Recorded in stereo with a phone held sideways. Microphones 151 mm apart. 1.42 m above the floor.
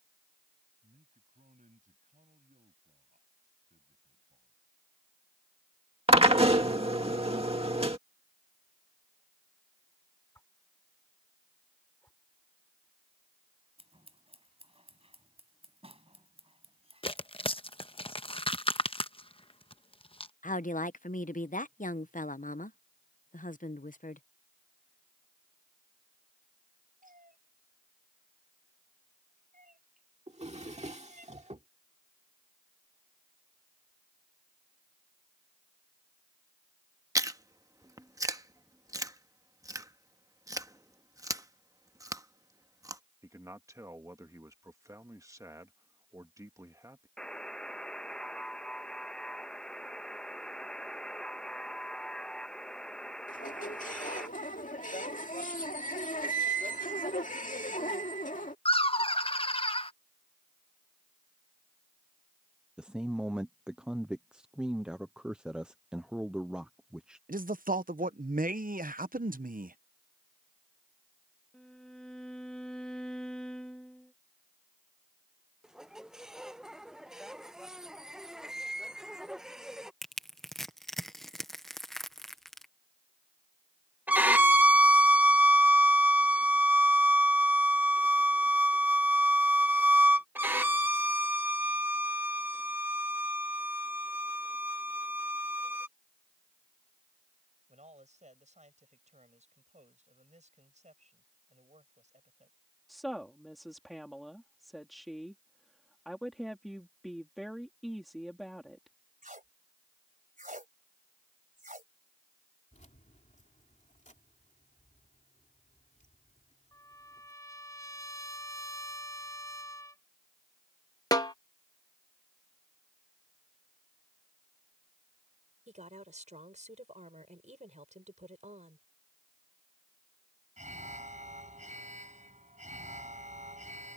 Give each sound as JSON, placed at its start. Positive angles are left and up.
{"t": 0.8, "sound": "a man speaking", "side_deg": -65}
{"t": 6.1, "sound": "a drill", "side_deg": -45}
{"t": 10.3, "sound": "a whoosh", "side_deg": 20}
{"t": 13.8, "sound": "scissors", "side_deg": -45}
{"t": 17.0, "sound": "tearing paper", "side_deg": 40}
{"t": 20.4, "sound": "a woman speaking", "side_deg": 70}
{"t": 27.0, "sound": "a cat meowing", "side_deg": -75}
{"t": 30.3, "sound": "a drawer", "side_deg": -55}
{"t": 37.1, "sound": "chewing", "side_deg": -25}
{"t": 43.2, "sound": "a man speaking", "side_deg": -25}
{"t": 47.2, "sound": "a buzzer", "side_deg": 5}
{"t": 53.3, "sound": "a squeak", "side_deg": 70}
{"t": 58.6, "sound": "laughter", "side_deg": 40}
{"t": 62.8, "sound": "a man speaking", "side_deg": -5}
{"t": 67.3, "sound": "a man speaking", "side_deg": -80}
{"t": 71.5, "sound": "a violin", "side_deg": 5}
{"t": 75.6, "sound": "a squeak", "side_deg": -5}
{"t": 80.0, "sound": "crushing", "side_deg": 0}
{"t": 84.1, "sound": "a violin", "side_deg": -10}
{"t": 90.3, "sound": "a violin", "side_deg": -15}
{"t": 97.7, "sound": "a man speaking", "side_deg": -55}
{"t": 102.9, "sound": "a woman speaking", "side_deg": 0}
{"t": 109.2, "sound": "tape being pulled", "side_deg": -70}
{"t": 112.7, "sound": "keys jangling", "side_deg": 60}
{"t": 116.7, "sound": "a trumpet", "side_deg": 25}
{"t": 121.1, "sound": "a snare drum", "side_deg": 25}
{"t": 125.7, "sound": "a woman speaking", "side_deg": -60}
{"t": 130.6, "sound": "an alarm", "side_deg": -60}